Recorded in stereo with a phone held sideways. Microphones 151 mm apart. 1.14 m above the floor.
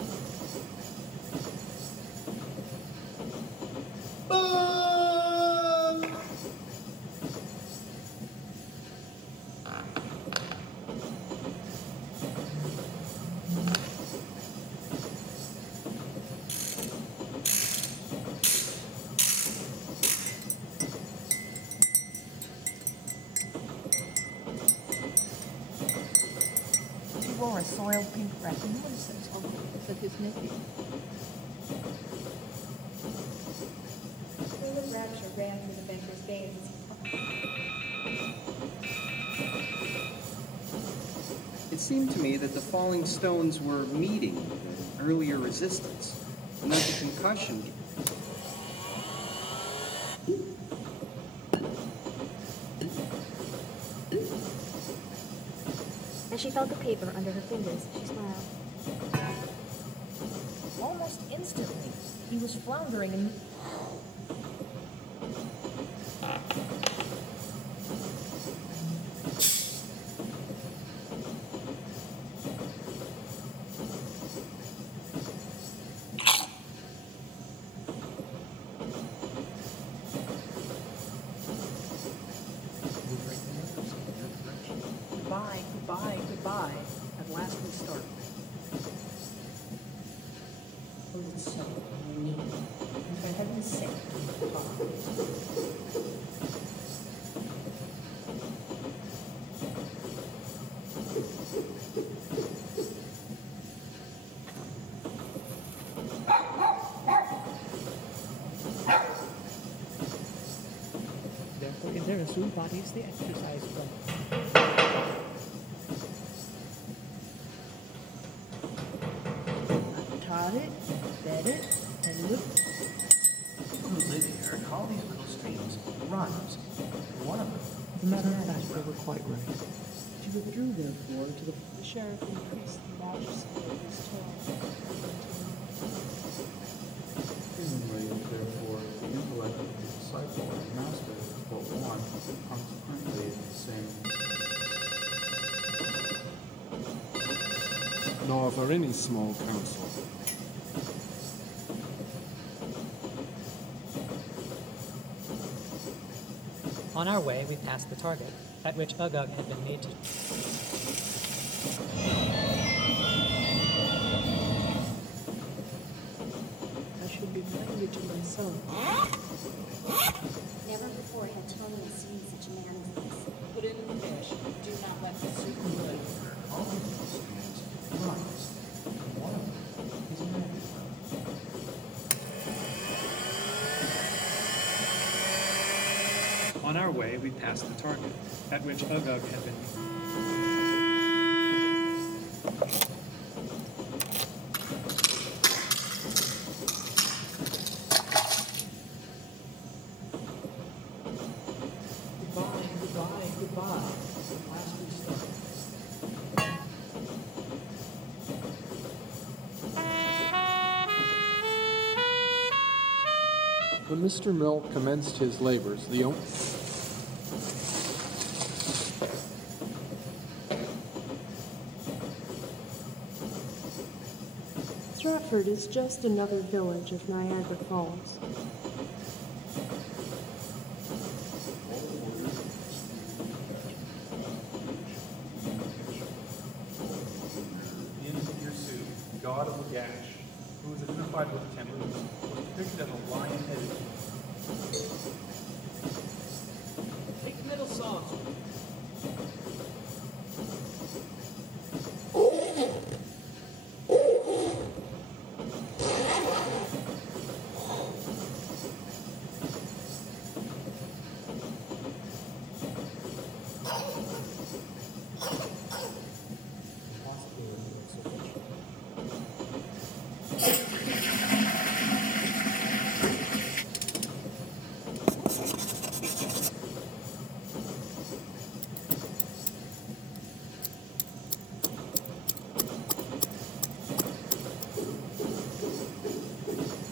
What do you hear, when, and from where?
4.3 s a scream: 40° left (ahead or behind), 6 m; by 5.9 s 25° left (ahead or behind), 5.5 m
6.0 s a clap: 60° left (ahead or behind), 6.5 m
9.7 s a squeak: 30° right (ahead or behind), 1.5 m
16.5 s a rattle: 45° left (ahead or behind), 6.5 m
20.3 s a clink: 20° right (ahead or behind), 0.6 m
27.2 s a woman speaking: 15° left (ahead or behind), 1.1 m
28.6 s a woman speaking: 65° right (ahead or behind), 1.2 m
34.4 s a woman speaking: 45° left (ahead or behind), 6 m
37.0 s dripping: 5° left (ahead or behind), 2 m
41.7 s a man speaking: 80° left, 1.4 m
46.7 s breathing: centre (ahead or behind), 2.5 m
48.1 s a blender: 35° left (ahead or behind), 0.9 m
50.3 s a pop: 55° left (ahead or behind), 2.5 m
56.3 s a woman speaking: 5° right (ahead or behind), 0.8 m
59.1 s a thud: 10° right (ahead or behind), 3.5 m
60.8 s a woman speaking: 35° left (ahead or behind), 1.2 m
63.4 s a whoosh: 5° right (ahead or behind), 8 m
66.2 s a squeak: 45° left (ahead or behind), 0.7 m
69.4 s a hiss: 30° left (ahead or behind), 1.8 m
76.2 s chewing: 35° left (ahead or behind), 0.6 m
83.0 s a man speaking: 5° right (ahead or behind), 6 m
85.2 s a man speaking: 20° left (ahead or behind), 2 m
91.1 s a woman speaking: 45° left (ahead or behind), 7 m
94.4 s a whoosh: 25° left (ahead or behind), 4 m
101.1 s a whoosh: 70° left (ahead or behind), 1.5 m
104.4 s an explosion: 15° right (ahead or behind), 2 m
106.3 s a dog barking: 60° right (ahead or behind), 2.5 m
111.6 s a man speaking: 60° left (ahead or behind), 0.6 m
114.1 s hammering: 5° left (ahead or behind), 2.5 m
119.9 s a woman speaking: 60° right (ahead or behind), 1.1 m
121.5 s a clink: 45° left (ahead or behind), 4.5 m
123.7 s a man speaking: 15° right (ahead or behind), 6.5 m
128.0 s a woman speaking: 15° right (ahead or behind), 1.0 m
130.2 s a woman speaking: 85° right, 1.4 m
131.8 s a woman speaking: 45° right (ahead or behind), 1.7 m
137.6 s a man speaking: 30° left (ahead or behind), 3.5 m
144.0 s a ringtone: 10° left (ahead or behind), 3 m
148.2 s a man speaking: 45° left (ahead or behind), 0.9 m
150.3 s a clink: 40° left (ahead or behind), 0.9 m
156.9 s a man speaking: 30° right (ahead or behind), 1.0 m
160.0 s frying: 55° right (ahead or behind), 2.5 m
161.9 s a phone ringing: 50° left (ahead or behind), 1.2 m
167.0 s a woman speaking: 50° right (ahead or behind), 2.5 m
168.7 s a zipper: 40° right (ahead or behind), 0.7 m
170.6 s a woman speaking: 80° left, 3 m
173.5 s a woman speaking: 55° left (ahead or behind), 3 m
175.4 s a man speaking: 25° left (ahead or behind), 8 m
182.1 s a blender: 60° left (ahead or behind), 1.0 m
186.6 s a man speaking: 80° left, 1.7 m
189.8 s a violin: 15° left (ahead or behind), 2 m
192.5 s keys jangling: 50° right (ahead or behind), 0.5 m
194.5 s a crack: 25° left (ahead or behind), 9.5 m
197.9 s a splash: 25° left (ahead or behind), 1.1 m
202.2 s a man speaking: 35° left (ahead or behind), 5 m
206.4 s a thud: centre (ahead or behind), 0.9 m
209.8 s a trumpet: 40° right (ahead or behind), 0.8 m
213.9 s a man speaking: 30° right (ahead or behind), 0.7 m
216.2 s footsteps: 40° right (ahead or behind), 4.5 m; by 218.9 s 30° right (ahead or behind), 3 m
219.0 s footsteps: 35° left (ahead or behind), 7 m; by 220.6 s 40° left (ahead or behind), 6 m
224.9 s a woman speaking: 40° left (ahead or behind), 0.9 m
231.6 s a man speaking: 60° left (ahead or behind), 6 m
238.0 s a man speaking: 15° right (ahead or behind), 5.5 m
244.7 s a cowbell: 85° left, 8 m
247.2 s a man speaking: 35° left (ahead or behind), 4 m
252.1 s a zipper: 45° left (ahead or behind), 1.2 m
257.4 s a whoosh: 45° right (ahead or behind), 1.2 m
263.6 s a cough: 25° left (ahead or behind), 4.5 m
266.9 s a man speaking: 75° left (ahead or behind), 5.5 m
270.4 s a toilet flushing: 60° left (ahead or behind), 0.8 m
273.7 s ticking: 65° left (ahead or behind), 1.4 m
275.1 s writing: 50° right (ahead or behind), 0.9 m
278.6 s scissors: 30° left (ahead or behind), 1.0 m
284.7 s a whoosh: 50° left (ahead or behind), 5 m